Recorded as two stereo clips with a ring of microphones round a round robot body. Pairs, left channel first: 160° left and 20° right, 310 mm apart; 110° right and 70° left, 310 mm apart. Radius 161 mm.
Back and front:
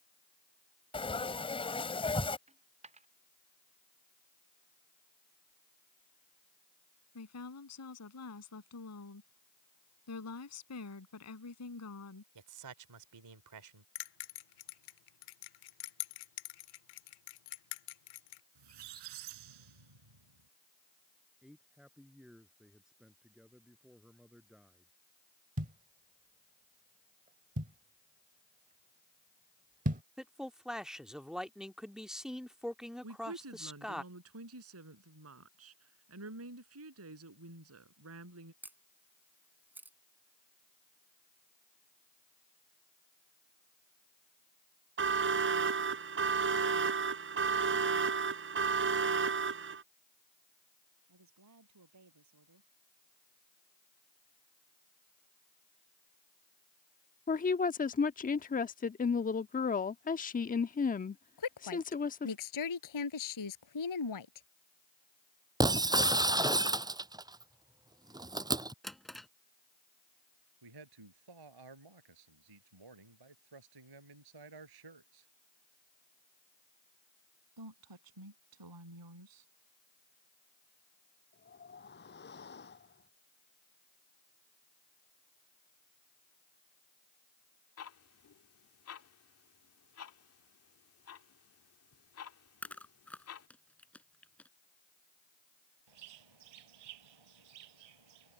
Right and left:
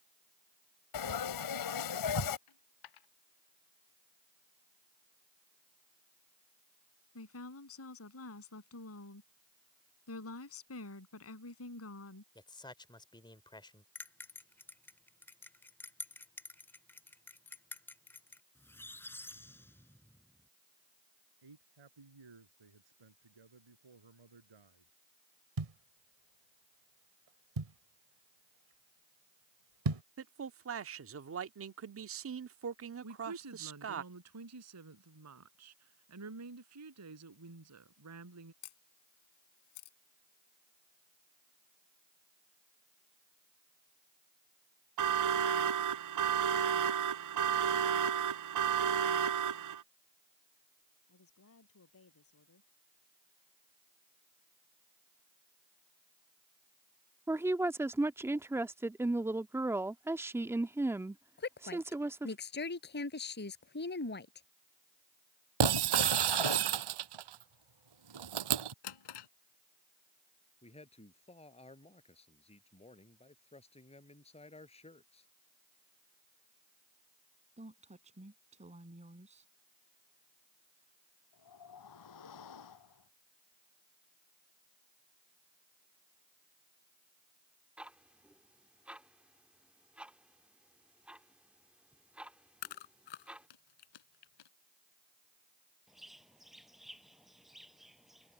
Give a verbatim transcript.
They found themselves at last left alone, their lives spared, but everything gone. Yet such must be the impression. Eight happy years they had spent together before her mother died. Fitful flashes of lightning could be seen forking across the sky. We quitted London on the twenty-seventh of March and remained a few days at Windsor, rambling. I was glad to obey this order. For he was as much interested in the little girl as she in him. Quick White since it was the makes sturdy canvas shoes clean and white. We had to thaw our moccasins each morning by thrusting them inside our shirts. Don't touch me till I'm yours.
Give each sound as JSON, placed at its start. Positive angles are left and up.
{"t": 0.9, "sound": "frying", "azimuth_deg": -130}
{"t": 2.5, "sound": "a dropped coin", "azimuth_deg": -95}
{"t": 7.2, "sound": "a woman speaking", "azimuth_deg": -160}
{"t": 12.3, "sound": "a man speaking", "azimuth_deg": -35}
{"t": 13.9, "sound": "a bell", "azimuth_deg": 165}
{"t": 18.6, "sound": "a squeak", "azimuth_deg": -30}
{"t": 21.4, "sound": "a man speaking", "azimuth_deg": 65}
{"t": 25.6, "sound": "a thud", "azimuth_deg": 45}
{"t": 30.2, "sound": "a man speaking", "azimuth_deg": 65}
{"t": 33.0, "sound": "a woman speaking", "azimuth_deg": 25}
{"t": 38.6, "sound": "a camera shutter", "azimuth_deg": -105}
{"t": 45.0, "sound": "a buzzer", "azimuth_deg": 35}
{"t": 51.1, "sound": "a woman speaking", "azimuth_deg": -65}
{"t": 57.3, "sound": "a woman speaking", "azimuth_deg": 140}
{"t": 61.4, "sound": "a woman speaking", "azimuth_deg": -170}
{"t": 65.6, "sound": "breaking glass", "azimuth_deg": 55}
{"t": 68.8, "sound": "a drawer", "azimuth_deg": -115}
{"t": 70.6, "sound": "a man speaking", "azimuth_deg": -40}
{"t": 77.6, "sound": "a woman speaking", "azimuth_deg": -5}
{"t": 81.3, "sound": "a whoosh", "azimuth_deg": -145}
{"t": 87.8, "sound": "ticking", "azimuth_deg": 155}
{"t": 92.6, "sound": "chewing", "azimuth_deg": -115}
{"t": 95.9, "sound": "a bird", "azimuth_deg": -20}